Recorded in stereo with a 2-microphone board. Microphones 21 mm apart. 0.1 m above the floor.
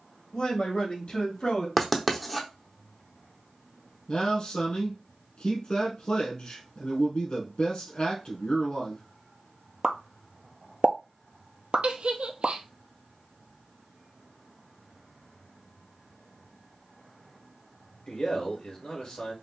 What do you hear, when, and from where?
0.3 s a man speaking: 55° left (ahead or behind), 2.5 m; by 1.7 s 65° left (ahead or behind), 3.5 m
1.8 s writing: 10° left (ahead or behind), 0.9 m
4.1 s a man speaking: 65° left (ahead or behind), 2.5 m
9.8 s a pop: 50° right (ahead or behind), 0.6 m
11.8 s a giggle: 70° right (ahead or behind), 0.6 m
18.1 s a man speaking: 50° left (ahead or behind), 2.5 m